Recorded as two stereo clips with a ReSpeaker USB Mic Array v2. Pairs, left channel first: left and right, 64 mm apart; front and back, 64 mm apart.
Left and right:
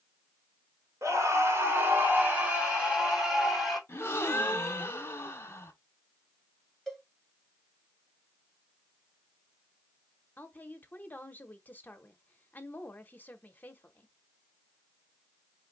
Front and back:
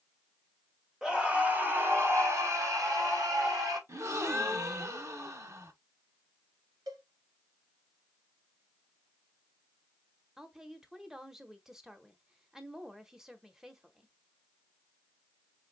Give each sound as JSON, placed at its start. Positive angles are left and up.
{"t": 1.0, "sound": "a scream", "azimuth_deg": -100, "distance_m": 1.6}
{"t": 3.9, "sound": "a gasp", "azimuth_deg": 140, "distance_m": 0.8}
{"t": 6.9, "sound": "a cowbell", "azimuth_deg": 170, "distance_m": 1.4}
{"t": 10.4, "sound": "a woman speaking", "azimuth_deg": 105, "distance_m": 0.9}